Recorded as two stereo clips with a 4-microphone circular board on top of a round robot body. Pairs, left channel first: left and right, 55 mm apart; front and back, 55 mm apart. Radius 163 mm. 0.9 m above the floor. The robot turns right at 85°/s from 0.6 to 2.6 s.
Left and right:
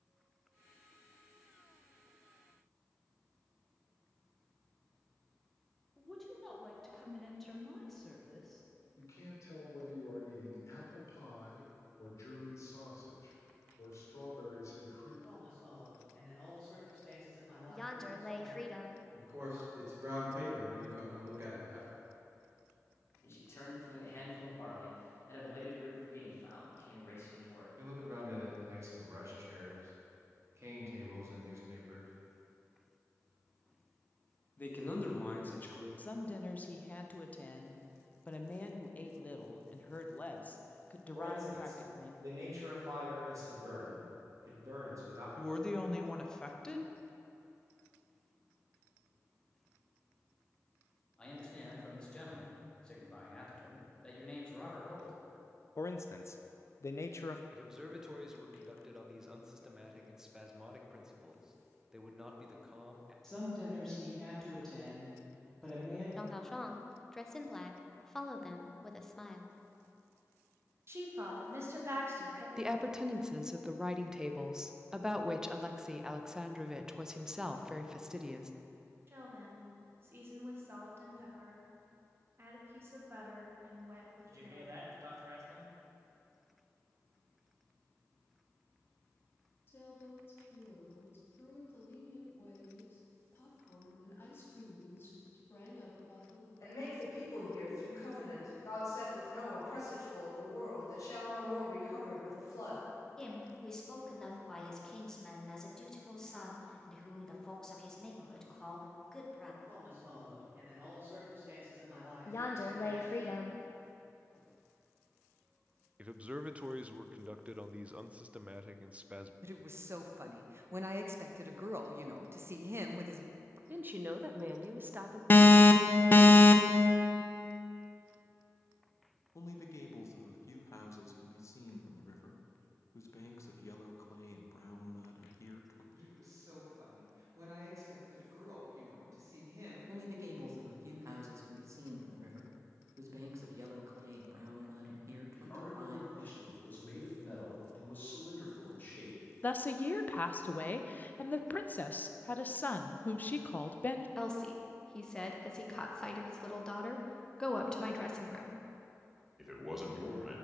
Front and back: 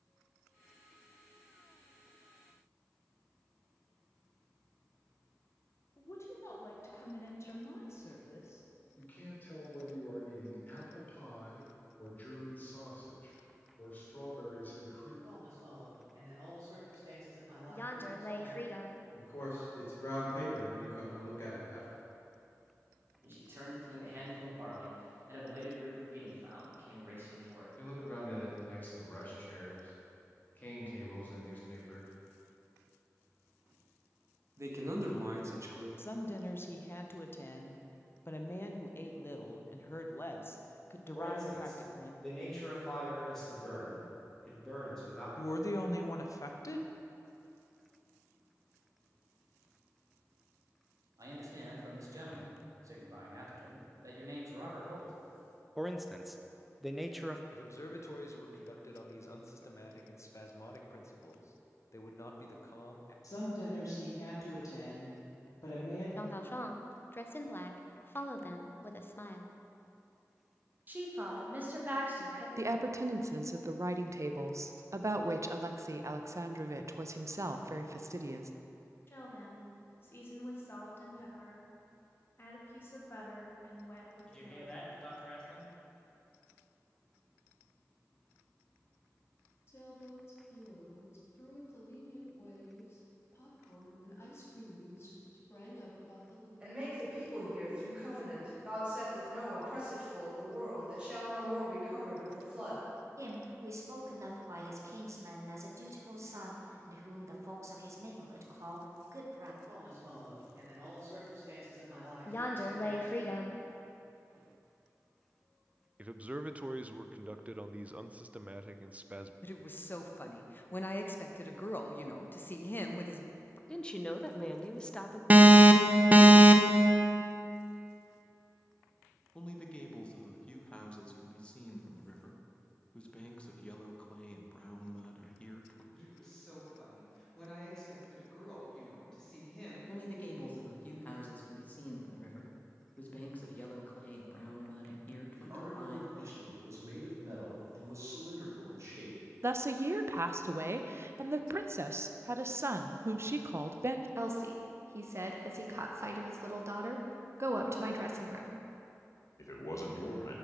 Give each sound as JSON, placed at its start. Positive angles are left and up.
{"t": 6.0, "sound": "a woman speaking", "azimuth_deg": 5, "distance_m": 1.2}
{"t": 9.0, "sound": "a man speaking", "azimuth_deg": 60, "distance_m": 2.0}
{"t": 15.2, "sound": "a man speaking", "azimuth_deg": 160, "distance_m": 3.0}
{"t": 17.7, "sound": "a woman speaking", "azimuth_deg": 10, "distance_m": 0.8}
{"t": 19.1, "sound": "a man speaking", "azimuth_deg": -50, "distance_m": 2.0}
{"t": 23.2, "sound": "a man speaking", "azimuth_deg": 130, "distance_m": 2.5}
{"t": 27.8, "sound": "a man speaking", "azimuth_deg": -60, "distance_m": 2.0}
{"t": 34.6, "sound": "a man speaking", "azimuth_deg": 145, "distance_m": 1.2}
{"t": 36.0, "sound": "a woman speaking", "azimuth_deg": 35, "distance_m": 0.9}
{"t": 41.1, "sound": "a man speaking", "azimuth_deg": -80, "distance_m": 2.5}
{"t": 45.4, "sound": "a woman speaking", "azimuth_deg": 10, "distance_m": 0.8}
{"t": 51.2, "sound": "a man speaking", "azimuth_deg": 165, "distance_m": 1.9}
{"t": 55.8, "sound": "a man speaking", "azimuth_deg": 90, "distance_m": 0.5}
{"t": 57.5, "sound": "a man speaking", "azimuth_deg": -10, "distance_m": 1.2}
{"t": 63.2, "sound": "a woman speaking", "azimuth_deg": 0, "distance_m": 1.6}
{"t": 66.2, "sound": "a woman speaking", "azimuth_deg": 10, "distance_m": 0.9}
{"t": 70.9, "sound": "a woman speaking", "azimuth_deg": -125, "distance_m": 1.7}
{"t": 72.6, "sound": "a woman speaking", "azimuth_deg": -170, "distance_m": 0.7}
{"t": 79.1, "sound": "a woman speaking", "azimuth_deg": -45, "distance_m": 1.9}
{"t": 84.3, "sound": "a man speaking", "azimuth_deg": -75, "distance_m": 2.5}
{"t": 89.7, "sound": "a woman speaking", "azimuth_deg": 40, "distance_m": 1.9}
{"t": 96.6, "sound": "a woman speaking", "azimuth_deg": 105, "distance_m": 3.0}
{"t": 103.2, "sound": "a woman speaking", "azimuth_deg": 170, "distance_m": 1.7}
{"t": 109.7, "sound": "a man speaking", "azimuth_deg": -140, "distance_m": 3.0}
{"t": 112.3, "sound": "a woman speaking", "azimuth_deg": 50, "distance_m": 0.5}
{"t": 116.0, "sound": "a man speaking", "azimuth_deg": -135, "distance_m": 0.6}
{"t": 119.4, "sound": "a woman speaking", "azimuth_deg": -50, "distance_m": 0.8}
{"t": 123.7, "sound": "a woman speaking", "azimuth_deg": -65, "distance_m": 0.8}
{"t": 125.3, "sound": "an alarm", "azimuth_deg": 125, "distance_m": 0.6}
{"t": 129.3, "sound": "a man speaking", "azimuth_deg": 70, "distance_m": 1.1}
{"t": 135.9, "sound": "a woman speaking", "azimuth_deg": -75, "distance_m": 3.0}
{"t": 139.9, "sound": "a man speaking", "azimuth_deg": -60, "distance_m": 1.4}
{"t": 145.4, "sound": "a man speaking", "azimuth_deg": 150, "distance_m": 2.5}
{"t": 149.4, "sound": "a woman speaking", "azimuth_deg": 145, "distance_m": 0.6}
{"t": 154.2, "sound": "a woman speaking", "azimuth_deg": 165, "distance_m": 0.8}
{"t": 159.4, "sound": "a man speaking", "azimuth_deg": -5, "distance_m": 1.5}